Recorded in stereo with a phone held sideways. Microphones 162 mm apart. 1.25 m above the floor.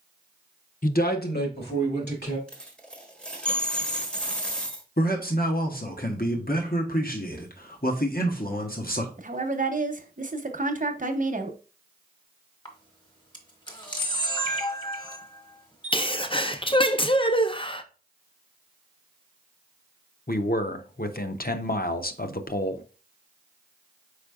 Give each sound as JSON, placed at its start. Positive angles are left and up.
{"t": 0.8, "sound": "a man speaking", "side_deg": 55, "distance_m": 0.5}
{"t": 2.5, "sound": "a dropped coin", "side_deg": 5, "distance_m": 1.2}
{"t": 5.0, "sound": "a man speaking", "side_deg": 65, "distance_m": 1.0}
{"t": 9.2, "sound": "a woman speaking", "side_deg": -50, "distance_m": 0.7}
{"t": 12.7, "sound": "a camera shutter", "side_deg": 30, "distance_m": 1.1}
{"t": 15.9, "sound": "a sneeze", "side_deg": 30, "distance_m": 0.5}
{"t": 20.3, "sound": "a man speaking", "side_deg": 65, "distance_m": 0.5}